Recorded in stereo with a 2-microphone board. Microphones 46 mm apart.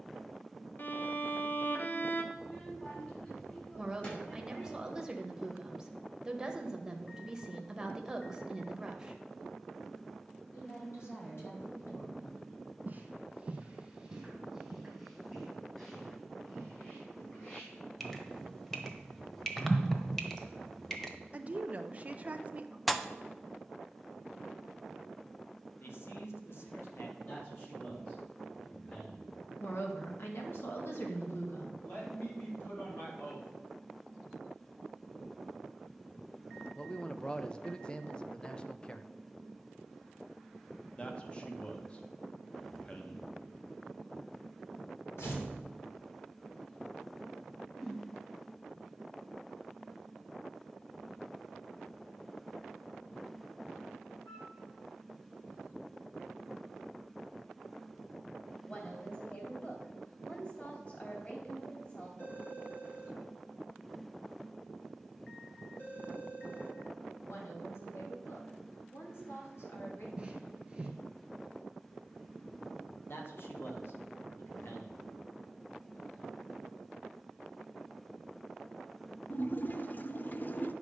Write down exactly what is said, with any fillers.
Moreover, I never saw a lizard in the blue gums, though dozens of them were to be seen about the oaks and in the brush. He had no desire to have a window open. Adieu, she attracts me. They seized the singer's head, and that's what she was. Incredible. Moreover, I never saw a lizard in the blue gum. Let me be put on my oath. What we want abroad is good examples of the national character. That's what she was. Incredible. One opens a favorite book. One's thoughts are a great comfort itself. One opens a favorite book. One's thoughts are a great... That's what she was. Incredible.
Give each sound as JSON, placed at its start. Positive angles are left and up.
{"t": 0.8, "sound": "a violin", "side_deg": 50, "distance_m": 0.7}
{"t": 2.3, "sound": "a child speaking", "side_deg": 35, "distance_m": 5.0}
{"t": 3.8, "sound": "a woman speaking", "side_deg": -15, "distance_m": 1.5}
{"t": 10.5, "sound": "a woman speaking", "side_deg": 75, "distance_m": 4.5}
{"t": 12.9, "sound": "footsteps", "side_deg": -35, "distance_m": 1.9}
{"t": 18.0, "sound": "dripping", "side_deg": 5, "distance_m": 1.2}
{"t": 21.3, "sound": "a woman speaking", "side_deg": -35, "distance_m": 0.6}
{"t": 22.9, "sound": "a pop", "side_deg": 0, "distance_m": 0.5}
{"t": 25.8, "sound": "a man speaking", "side_deg": 70, "distance_m": 1.7}
{"t": 27.3, "sound": "a man speaking", "side_deg": 45, "distance_m": 3.5}
{"t": 29.6, "sound": "a woman speaking", "side_deg": 60, "distance_m": 2.5}
{"t": 31.8, "sound": "a man speaking", "side_deg": 55, "distance_m": 2.0}
{"t": 36.8, "sound": "a man speaking", "side_deg": 20, "distance_m": 0.7}
{"t": 41.0, "sound": "a man speaking", "side_deg": 25, "distance_m": 1.5}
{"t": 45.2, "sound": "tearing paper", "side_deg": 80, "distance_m": 3.5}
{"t": 47.8, "sound": "a whoosh", "side_deg": 5, "distance_m": 1.8}
{"t": 54.3, "sound": "a flute", "side_deg": 75, "distance_m": 5.0}
{"t": 58.6, "sound": "a woman speaking", "side_deg": 35, "distance_m": 3.5}
{"t": 62.2, "sound": "a phone ringing", "side_deg": 50, "distance_m": 2.0}
{"t": 67.2, "sound": "a woman speaking", "side_deg": 70, "distance_m": 2.5}
{"t": 70.2, "sound": "footsteps", "side_deg": -20, "distance_m": 1.4}
{"t": 73.1, "sound": "a man speaking", "side_deg": 65, "distance_m": 1.9}
{"t": 79.3, "sound": "a splash", "side_deg": 45, "distance_m": 0.5}